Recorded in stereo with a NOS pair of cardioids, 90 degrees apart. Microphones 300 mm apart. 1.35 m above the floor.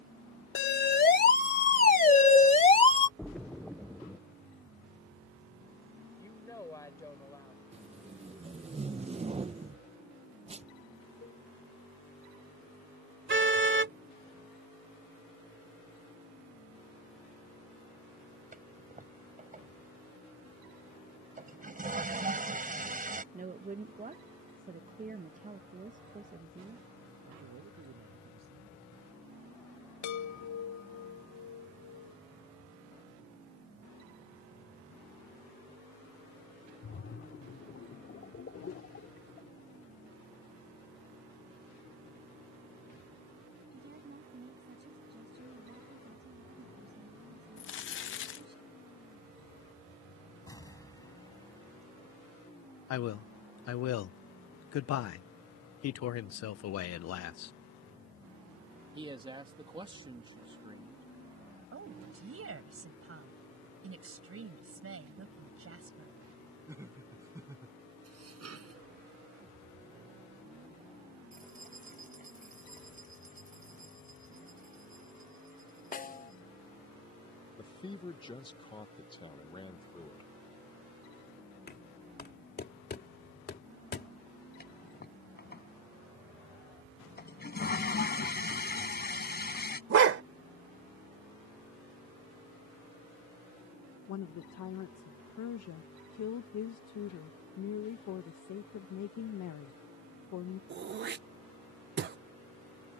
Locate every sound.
0.6 s a siren: 35° left; by 3.1 s 15° left
3.2 s a splash: straight ahead
6.2 s a woman speaking: 10° left
7.7 s tape being pulled: 20° right
11.2 s a cowbell: 40° left
13.3 s a car horn: 35° right
18.5 s a toilet flushing: 25° right
23.3 s a woman speaking: 25° right
27.2 s a man speaking: 60° right
30.0 s a chime: 70° left
36.8 s a splash: 40° left
43.7 s a woman speaking: 35° right
47.6 s crumpling: 40° left
50.5 s an explosion: 10° left
52.9 s a man speaking: 55° left
59.0 s a man speaking: 15° right
61.7 s a woman speaking: 45° right
66.7 s laughter: 10° right
68.0 s dishes clattering: 50° right
71.3 s keys jangling: 25° right
75.9 s a snare drum: 25° left
77.6 s a man speaking: 15° left
81.7 s knocking: 30° left
84.6 s a toilet flushing: 30° left
89.9 s a dog barking: 50° right
94.1 s a woman speaking: 65° left
100.7 s throat clearing: 35° right